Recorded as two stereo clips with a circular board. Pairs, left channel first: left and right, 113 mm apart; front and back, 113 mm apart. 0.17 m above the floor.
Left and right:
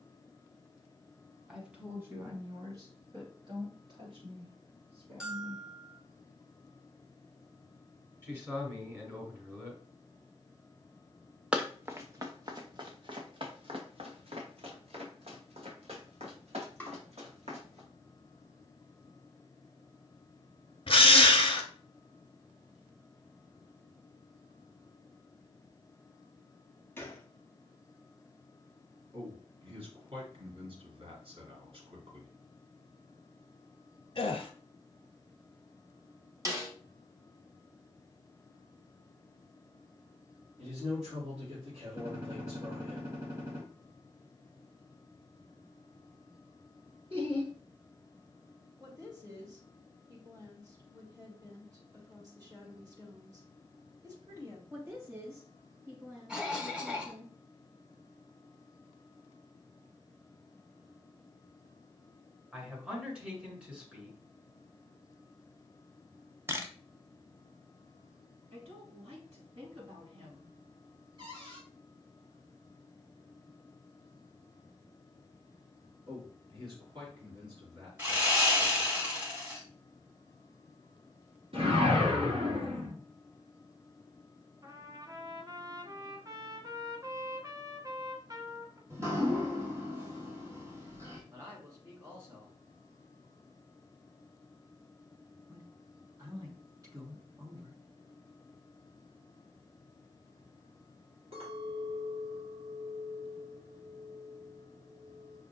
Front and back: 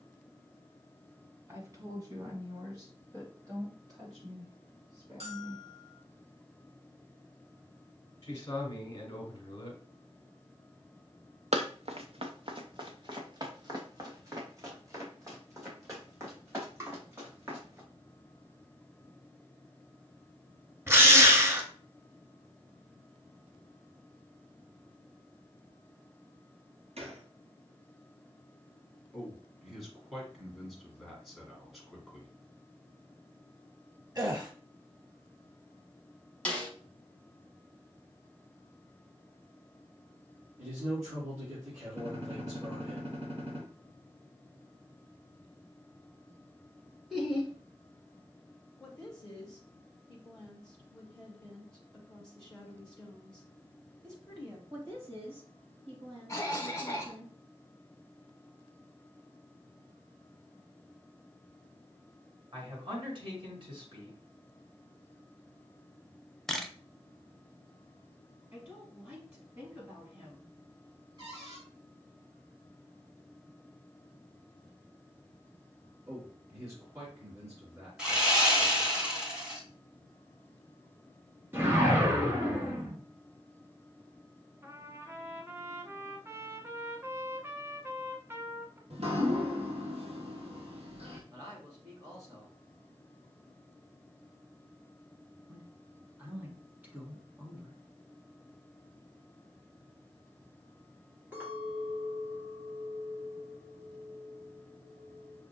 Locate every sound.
1.5 s a woman speaking: 170° right, 1.2 m; by 5.7 s 125° right, 4 m
5.2 s a bell: 175° right, 1.1 m
8.2 s a man speaking: 35° right, 1.2 m
11.5 s running footsteps: 170° right, 0.7 m; by 17.8 s 115° right, 3.5 m
16.8 s tapping: 145° left, 1.0 m
20.9 s a drill: 115° left, 0.8 m
27.0 s a gunshot: 160° left, 0.8 m
29.1 s a man speaking: 90° right, 2 m
34.1 s a gasp: 125° left, 1.1 m
36.5 s a snare drum: 65° right, 1.1 m
40.6 s a man speaking: 125° right, 3 m
42.0 s a gunshot: 150° right, 3 m
47.1 s laughter: 95° right, 2 m
48.8 s a woman speaking: 75° right, 1.8 m
54.7 s a woman speaking: 150° right, 2.5 m
56.3 s a cough: 20° right, 1.2 m
62.5 s a man speaking: 165° right, 1.8 m
66.5 s a camera shutter: 80° right, 0.6 m
68.5 s a woman speaking: 115° right, 3 m
71.2 s a cupboard door: 135° right, 2 m
76.1 s a man speaking: 120° right, 3 m
78.0 s sawing: 115° right, 1.6 m
81.5 s a whoosh: 115° right, 1.4 m
84.6 s a trumpet: 125° right, 0.7 m
88.9 s dripping: 155° right, 1.3 m
91.3 s a man speaking: 145° right, 2.0 m
95.5 s a man speaking: 115° right, 1.8 m
101.3 s a clink: 110° right, 1.6 m